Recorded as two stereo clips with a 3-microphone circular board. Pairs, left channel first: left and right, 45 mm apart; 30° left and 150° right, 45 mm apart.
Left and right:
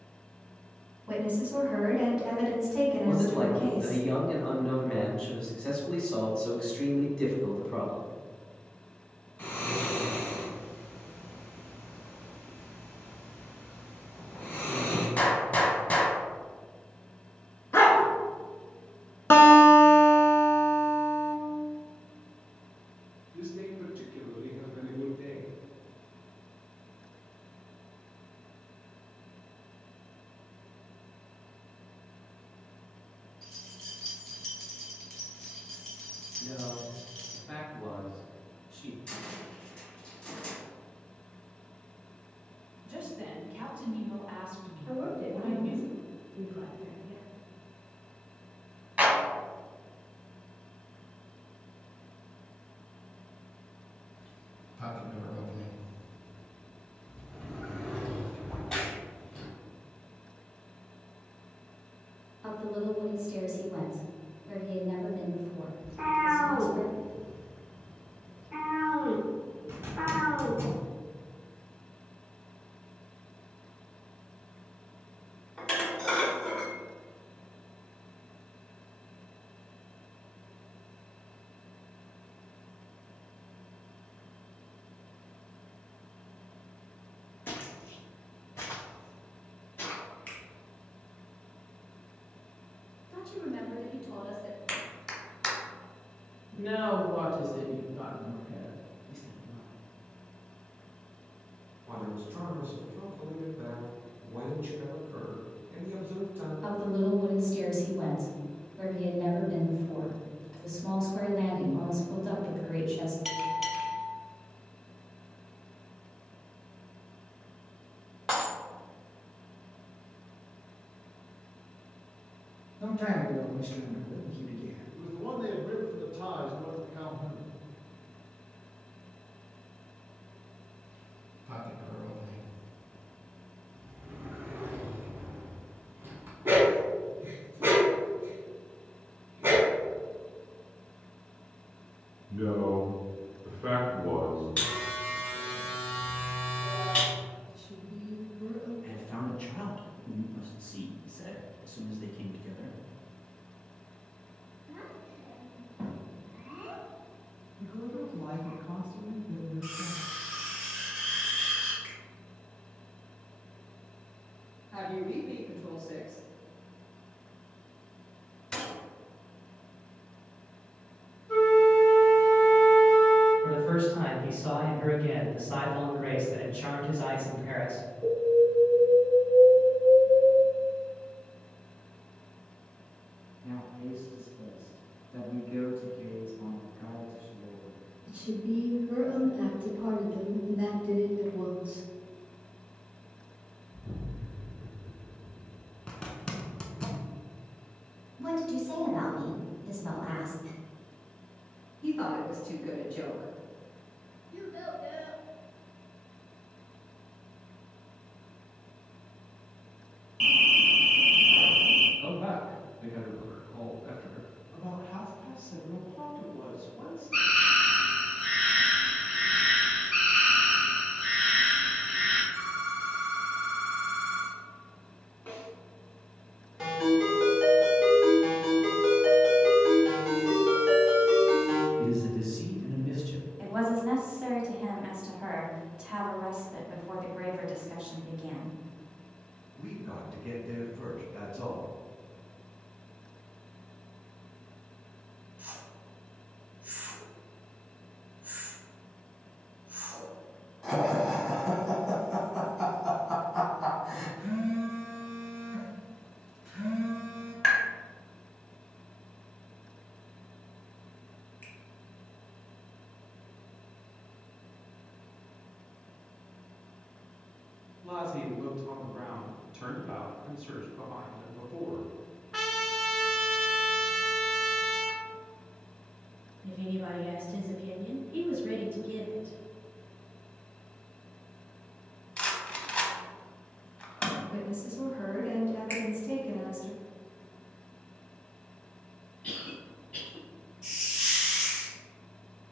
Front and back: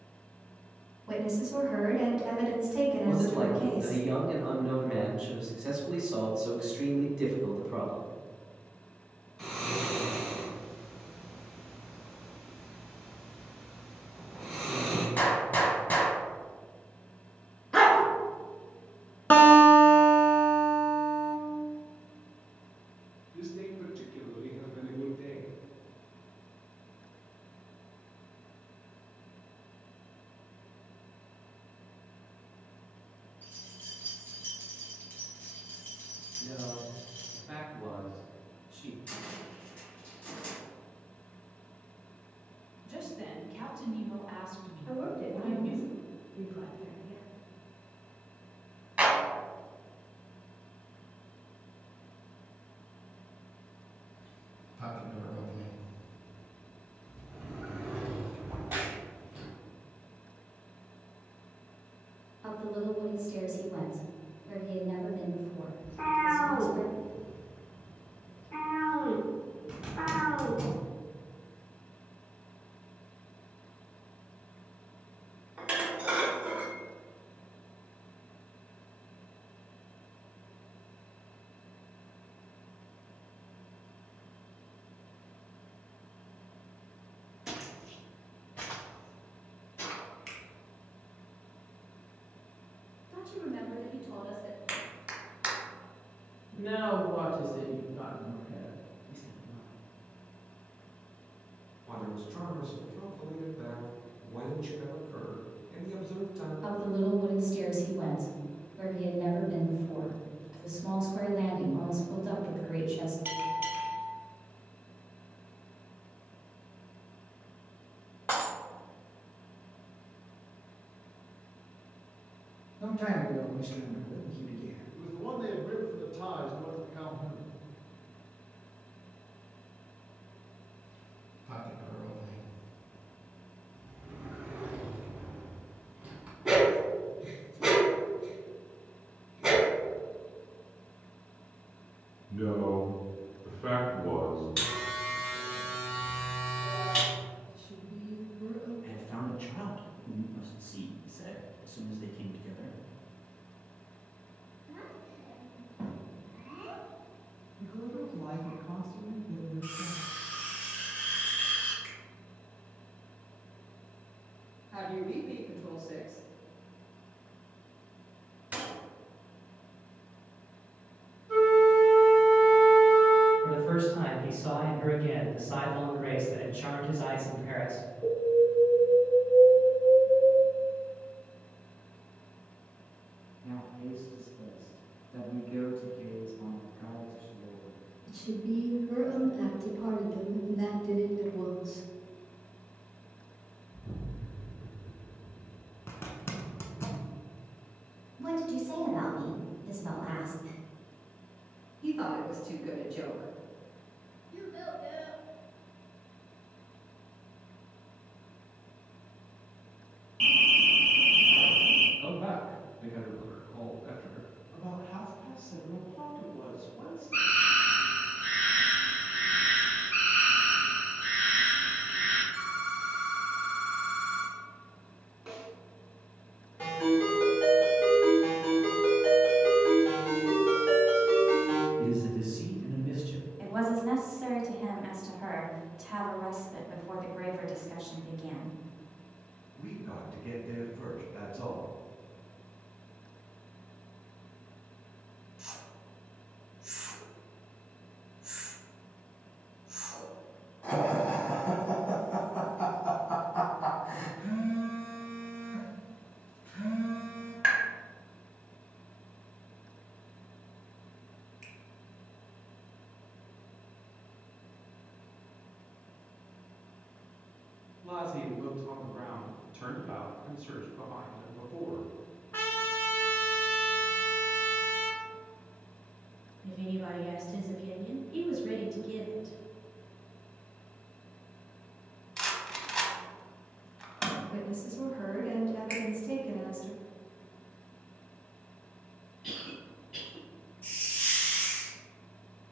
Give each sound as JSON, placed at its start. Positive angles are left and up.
{"t": 1.1, "sound": "a woman speaking", "azimuth_deg": -75, "distance_m": 1.4}
{"t": 3.0, "sound": "a man speaking", "azimuth_deg": 145, "distance_m": 1.2}
{"t": 9.4, "sound": "snoring", "azimuth_deg": 110, "distance_m": 1.3}
{"t": 15.2, "sound": "a gunshot", "azimuth_deg": 55, "distance_m": 0.6}
{"t": 17.7, "sound": "a dog barking", "azimuth_deg": 110, "distance_m": 0.7}
{"t": 19.3, "sound": "a guitar", "azimuth_deg": 70, "distance_m": 0.5}
{"t": 23.3, "sound": "a man speaking", "azimuth_deg": -40, "distance_m": 1.6}
{"t": 33.4, "sound": "keys jangling", "azimuth_deg": 15, "distance_m": 1.1}
{"t": 36.4, "sound": "a man speaking", "azimuth_deg": 150, "distance_m": 1.1}
{"t": 39.1, "sound": "a cupboard door", "azimuth_deg": 50, "distance_m": 1.3}
{"t": 42.8, "sound": "a woman speaking", "azimuth_deg": -100, "distance_m": 1.1}
{"t": 44.9, "sound": "a woman speaking", "azimuth_deg": -65, "distance_m": 1.7}
{"t": 49.0, "sound": "a clap", "azimuth_deg": -120, "distance_m": 1.3}
{"t": 54.1, "sound": "a sliding door", "azimuth_deg": 150, "distance_m": 1.7}
{"t": 58.5, "sound": "a crack", "azimuth_deg": 165, "distance_m": 1.1}
{"t": 62.4, "sound": "a woman speaking", "azimuth_deg": -160, "distance_m": 1.2}
{"t": 65.8, "sound": "a cat meowing", "azimuth_deg": -15, "distance_m": 1.8}
{"t": 69.7, "sound": "a zipper", "azimuth_deg": -75, "distance_m": 1.6}
{"t": 75.6, "sound": "dishes clattering", "azimuth_deg": 160, "distance_m": 1.0}
{"t": 87.5, "sound": "footsteps", "azimuth_deg": 130, "distance_m": 0.6}
{"t": 90.3, "sound": "a finger snap", "azimuth_deg": 110, "distance_m": 1.1}
{"t": 93.1, "sound": "a woman speaking", "azimuth_deg": 160, "distance_m": 1.5}
{"t": 94.7, "sound": "a clap", "azimuth_deg": 160, "distance_m": 1.3}
{"t": 96.5, "sound": "a woman speaking", "azimuth_deg": 15, "distance_m": 1.5}
{"t": 101.9, "sound": "a man speaking", "azimuth_deg": -65, "distance_m": 1.8}
{"t": 106.6, "sound": "a woman speaking", "azimuth_deg": 165, "distance_m": 1.5}
{"t": 113.2, "sound": "a bell", "azimuth_deg": -175, "distance_m": 0.6}
{"t": 118.3, "sound": "breaking glass", "azimuth_deg": -5, "distance_m": 1.9}
{"t": 122.8, "sound": "a man speaking", "azimuth_deg": 70, "distance_m": 1.4}
{"t": 124.9, "sound": "a man speaking", "azimuth_deg": -50, "distance_m": 1.6}
{"t": 130.8, "sound": "a sliding door", "azimuth_deg": -100, "distance_m": 0.9}
{"t": 136.4, "sound": "a dog barking", "azimuth_deg": -75, "distance_m": 0.9}
{"t": 142.3, "sound": "a man speaking", "azimuth_deg": -50, "distance_m": 1.7}
{"t": 144.6, "sound": "a buzzer", "azimuth_deg": 85, "distance_m": 1.7}
{"t": 147.5, "sound": "a woman speaking", "azimuth_deg": 180, "distance_m": 1.1}
{"t": 148.8, "sound": "a man speaking", "azimuth_deg": 45, "distance_m": 1.1}
{"t": 154.7, "sound": "a child speaking", "azimuth_deg": -105, "distance_m": 0.5}
{"t": 157.6, "sound": "a woman speaking", "azimuth_deg": 115, "distance_m": 1.6}
{"t": 159.6, "sound": "cutlery clinking", "azimuth_deg": -15, "distance_m": 1.9}
{"t": 161.8, "sound": "a finger snap", "azimuth_deg": -55, "distance_m": 1.4}
{"t": 164.7, "sound": "a woman speaking", "azimuth_deg": 125, "distance_m": 1.4}
{"t": 168.5, "sound": "a dropped coin", "azimuth_deg": 160, "distance_m": 1.2}
{"t": 171.3, "sound": "a flute", "azimuth_deg": 135, "distance_m": 1.6}
{"t": 173.4, "sound": "a man speaking", "azimuth_deg": 50, "distance_m": 2.0}
{"t": 178.0, "sound": "an alarm", "azimuth_deg": -50, "distance_m": 1.8}
{"t": 183.4, "sound": "a man speaking", "azimuth_deg": 85, "distance_m": 1.8}
{"t": 188.1, "sound": "a woman speaking", "azimuth_deg": -55, "distance_m": 1.3}
{"t": 193.7, "sound": "an explosion", "azimuth_deg": 35, "distance_m": 0.8}
{"t": 195.9, "sound": "a zipper", "azimuth_deg": 20, "distance_m": 0.6}
{"t": 198.2, "sound": "a woman speaking", "azimuth_deg": 170, "distance_m": 1.3}
{"t": 201.8, "sound": "a woman speaking", "azimuth_deg": 125, "distance_m": 1.3}
{"t": 204.3, "sound": "a child speaking", "azimuth_deg": 80, "distance_m": 1.5}
{"t": 210.2, "sound": "an alarm", "azimuth_deg": -25, "distance_m": 0.7}
{"t": 212.0, "sound": "a man speaking", "azimuth_deg": 65, "distance_m": 1.3}
{"t": 214.5, "sound": "a woman speaking", "azimuth_deg": 55, "distance_m": 1.6}
{"t": 217.1, "sound": "a scream", "azimuth_deg": 20, "distance_m": 2.0}
{"t": 222.3, "sound": "a phone ringing", "azimuth_deg": -55, "distance_m": 1.6}
{"t": 225.3, "sound": "a snare drum", "azimuth_deg": 125, "distance_m": 0.9}
{"t": 226.6, "sound": "a ringtone", "azimuth_deg": -15, "distance_m": 2.0}
{"t": 231.8, "sound": "a man speaking", "azimuth_deg": 165, "distance_m": 1.3}
{"t": 233.4, "sound": "a woman speaking", "azimuth_deg": -85, "distance_m": 0.9}
{"t": 239.6, "sound": "a man speaking", "azimuth_deg": 25, "distance_m": 1.8}
{"t": 245.4, "sound": "a whoosh", "azimuth_deg": -90, "distance_m": 0.5}
{"t": 250.6, "sound": "laughter", "azimuth_deg": 5, "distance_m": 1.3}
{"t": 254.2, "sound": "a phone buzzing", "azimuth_deg": -15, "distance_m": 1.2}
{"t": 257.4, "sound": "tapping", "azimuth_deg": 175, "distance_m": 0.9}
{"t": 261.4, "sound": "a finger snap", "azimuth_deg": 115, "distance_m": 1.1}
{"t": 267.8, "sound": "a woman speaking", "azimuth_deg": -140, "distance_m": 1.1}
{"t": 272.3, "sound": "a trumpet", "azimuth_deg": 0, "distance_m": 0.6}
{"t": 276.4, "sound": "a woman speaking", "azimuth_deg": -55, "distance_m": 1.9}
{"t": 282.2, "sound": "a rattle", "azimuth_deg": 90, "distance_m": 0.6}
{"t": 284.3, "sound": "a woman speaking", "azimuth_deg": 80, "distance_m": 1.9}
{"t": 285.7, "sound": "a finger snap", "azimuth_deg": 75, "distance_m": 1.0}
{"t": 289.2, "sound": "a cough", "azimuth_deg": 120, "distance_m": 1.7}
{"t": 290.6, "sound": "a hiss", "azimuth_deg": -15, "distance_m": 1.7}